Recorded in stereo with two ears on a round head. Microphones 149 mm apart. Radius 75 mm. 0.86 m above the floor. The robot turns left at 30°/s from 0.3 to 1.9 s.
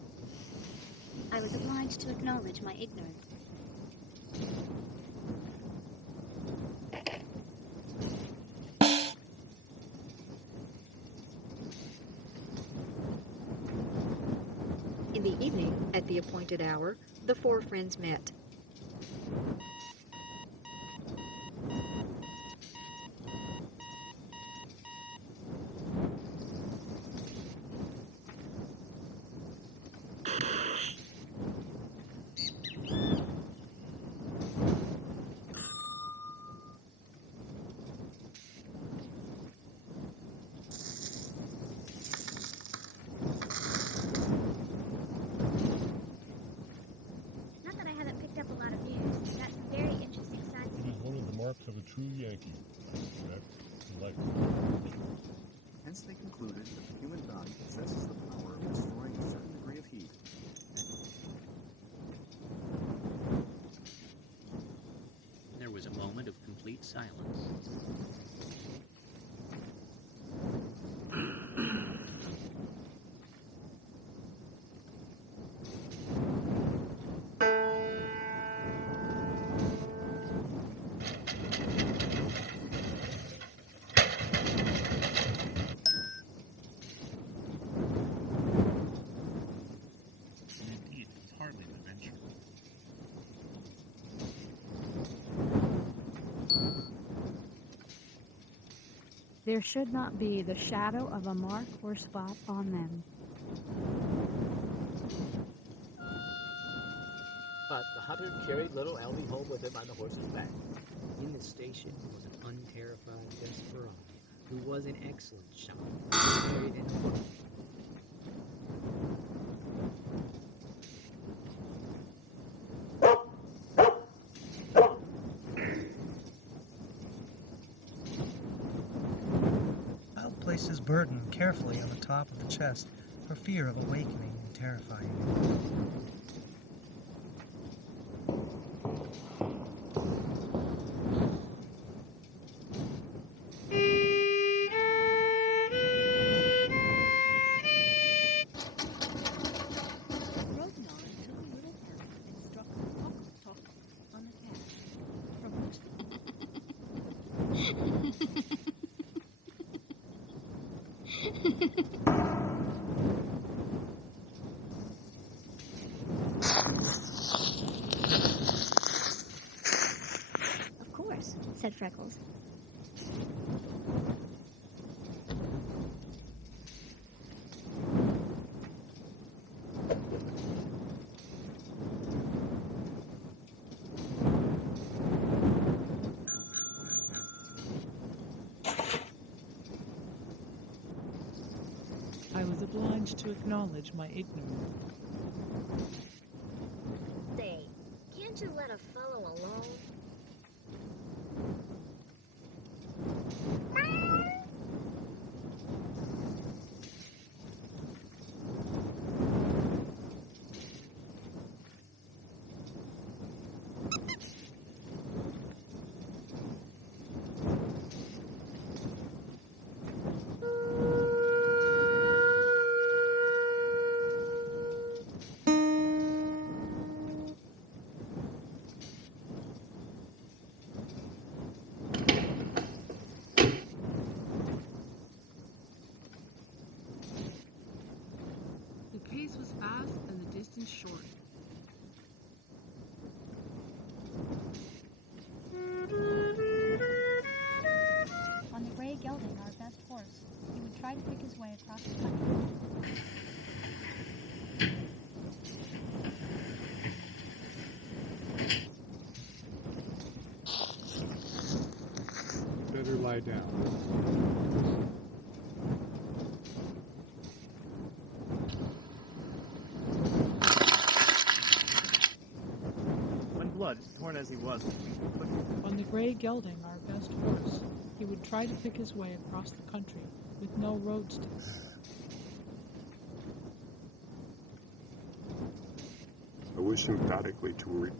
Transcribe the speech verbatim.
I was obliged to acknowledge my ignorance. In the evening, at the appointed hour, the four friends met. Of a true Yankee. Like Hence they concluded that the human body possesses the power of destroying a certain degree of heat. There was a moment of complete silence. There should not be the shadow of a mark or spot on them. But the hunter carried little Elmy home with him on the horse's back. In the station was an unterrified desperado who was an excellent shot, carried in a book. Place his burden carefully on the top of the chest for fear of awakening and terrifying him. Of course, said Freckles. I was obliged to acknowledge my ignorance. Say, can't you let a fellow alone? The pace was fast and the distance short. On the gray gelding, our best horse, he would try to pick his way across the country. Better lie down. Blood, torn as he was. On the gray gelding, our best horse, he would try to pick his way across the country with no roads to. I wish emphatically to repeat.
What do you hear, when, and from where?
1.3 s a woman speaking: 65° left (ahead or behind); by 3.3 s 50° left (ahead or behind)
6.9 s a drawer: centre (ahead or behind)
8.8 s a snare drum: 35° right (ahead or behind)
15.1 s a woman speaking: 65° right (ahead or behind)
19.6 s an alarm clock: 5° right (ahead or behind)
30.2 s a gunshot: 45° right (ahead or behind)
32.0 s a bird: 55° left (ahead or behind)
35.5 s a bell: 10° left (ahead or behind)
40.7 s a dropped coin: 85° right
47.6 s a woman speaking: 60° right (ahead or behind)
50.8 s a man speaking: 50° right (ahead or behind)
55.8 s a man speaking: 20° left (ahead or behind)
60.5 s a bicycle bell: 25° right (ahead or behind)
65.5 s a man speaking: 70° left (ahead or behind)
71.1 s throat clearing: 15° right (ahead or behind)
77.4 s a piano: 50° right (ahead or behind)
81.0 s a rattle: 65° right (ahead or behind)
85.8 s a bell: 5° left (ahead or behind)
90.6 s a man speaking: 60° right (ahead or behind)
96.5 s a bell: 55° left (ahead or behind)
99.5 s a woman speaking: 15° left (ahead or behind)
106.0 s a trumpet: 75° left (ahead or behind)
107.7 s a man speaking: 20° left (ahead or behind)
111.2 s a man speaking: 75° right (ahead or behind)
116.1 s a buzzer: 5° right (ahead or behind)
123.0 s a dog barking: 45° left (ahead or behind)
125.6 s a clunk: 70° right (ahead or behind)
130.2 s a man speaking: 70° left (ahead or behind)
138.3 s footsteps: 25° left (ahead or behind); by 141.6 s 40° right (ahead or behind)
143.7 s a violin: 45° left (ahead or behind)
148.5 s a rattle: 25° left (ahead or behind)
150.6 s a woman speaking: 60° left (ahead or behind)
156.0 s laughter: 30° left (ahead or behind)
162.1 s a door slam: 15° left (ahead or behind)
166.4 s footsteps: 5° left (ahead or behind); by 170.7 s 55° left (ahead or behind)
170.8 s a woman speaking: 45° right (ahead or behind)
175.3 s an explosion: 30° left (ahead or behind)
179.9 s a whoosh: 55° left (ahead or behind)
186.3 s a bicycle bell: 10° right (ahead or behind)
188.6 s tearing paper: 40° left (ahead or behind)
192.3 s a woman speaking: 40° right (ahead or behind)
197.4 s a woman speaking: 60° right (ahead or behind)
203.7 s a cat meowing: 50° left (ahead or behind)
213.9 s a squeak: 75° right (ahead or behind)
220.4 s a flute: 30° right (ahead or behind)
225.5 s a guitar: 55° right (ahead or behind)
231.9 s a door slam: 50° right (ahead or behind)
238.9 s a woman speaking: 65° left (ahead or behind)
245.5 s a flute: 70° left (ahead or behind)
248.5 s a woman speaking: centre (ahead or behind)
252.8 s a sliding door: 85° left
259.1 s running footsteps: 45° right (ahead or behind); by 261.5 s 50° right (ahead or behind)
260.5 s footsteps: 30° left (ahead or behind); by 262.4 s 75° left (ahead or behind)
262.6 s a man speaking: 55° right (ahead or behind)
268.5 s crumpling: 25° right (ahead or behind)
273.4 s a man speaking: 20° right (ahead or behind)
275.6 s a woman speaking: 35° left (ahead or behind)
281.4 s breathing: 20° right (ahead or behind)
286.6 s a man speaking: 20° right (ahead or behind)